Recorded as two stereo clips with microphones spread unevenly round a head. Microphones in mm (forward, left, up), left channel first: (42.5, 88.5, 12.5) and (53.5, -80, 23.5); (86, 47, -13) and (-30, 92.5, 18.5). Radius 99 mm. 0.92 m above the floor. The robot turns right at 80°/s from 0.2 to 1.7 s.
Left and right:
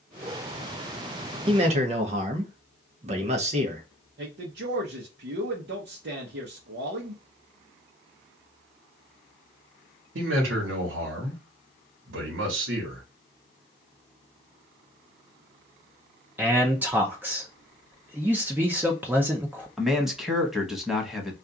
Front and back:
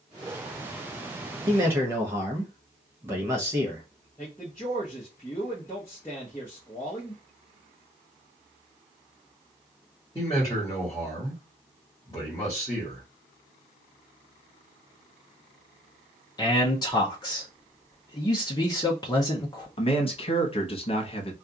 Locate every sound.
1.5 s a man speaking: 135° right, 0.7 m; by 3.9 s 120° right, 0.7 m
4.2 s a man speaking: 90° right, 0.8 m
10.2 s a man speaking: 95° right, 1.1 m
16.4 s a man speaking: 5° right, 0.6 m
19.8 s a man speaking: 5° left, 1.1 m